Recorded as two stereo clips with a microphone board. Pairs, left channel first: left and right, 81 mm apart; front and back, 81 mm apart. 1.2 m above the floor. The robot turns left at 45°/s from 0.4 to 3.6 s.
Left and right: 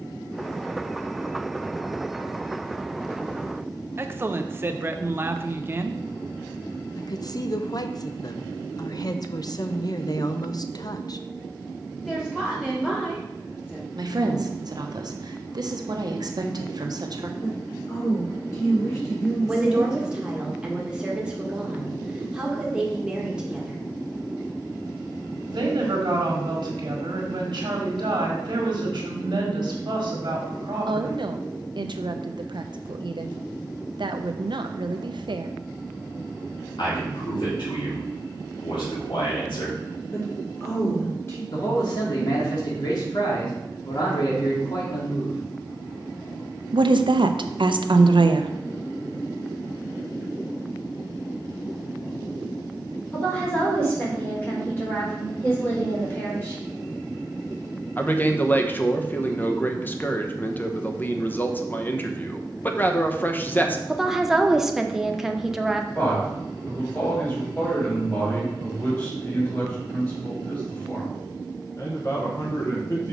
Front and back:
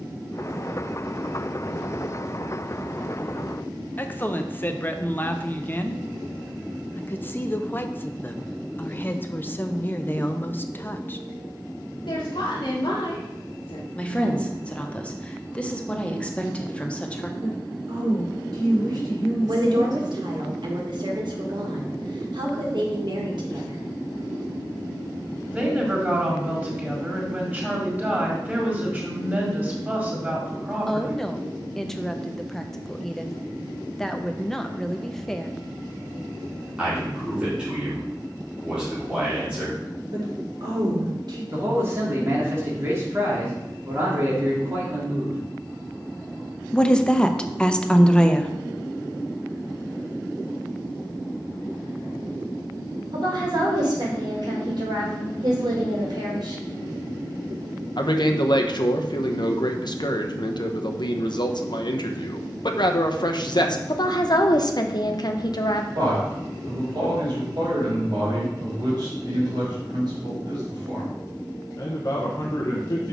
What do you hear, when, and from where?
4.0 s a man speaking: 50° right, 0.6 m
7.0 s a woman speaking: 65° left, 0.6 m
12.1 s a woman speaking: 20° left, 1.5 m
13.9 s a woman speaking: 75° right, 1.0 m
17.4 s a woman speaking: 140° left, 3 m
19.5 s a woman speaking: 165° right, 1.8 m
25.5 s a woman speaking: 105° right, 1.8 m
30.9 s a woman speaking: 85° right, 0.7 m
36.8 s a man speaking: 105° left, 3 m
40.1 s a woman speaking: 150° left, 4 m
41.5 s a man speaking: 120° left, 2.5 m
46.7 s a woman speaking: 80° right, 0.7 m
53.1 s a woman speaking: 150° left, 4 m
58.0 s a man speaking: 25° left, 0.8 m
63.9 s a woman speaking: 5° right, 0.7 m
66.0 s a man speaking: 155° left, 4.5 m
71.8 s a man speaking: 40° left, 1.0 m